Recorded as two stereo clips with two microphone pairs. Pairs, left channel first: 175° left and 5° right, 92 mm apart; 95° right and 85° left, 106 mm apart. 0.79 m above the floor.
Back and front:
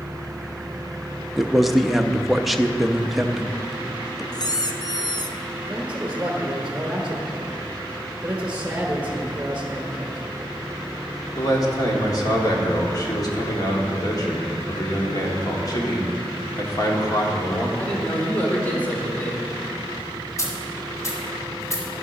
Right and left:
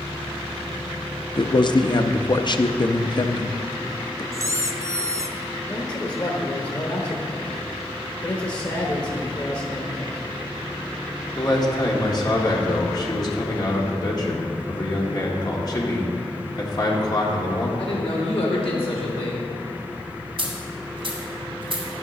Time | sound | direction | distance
1.4 | a man speaking | 95° right | 0.6 m
4.3 | a squeak | 140° left | 0.6 m
5.7 | a man speaking | 75° right | 1.1 m
11.4 | a man speaking | 140° right | 1.7 m
17.8 | a man speaking | 120° right | 2.0 m
20.4 | a dropped coin | 120° left | 2.0 m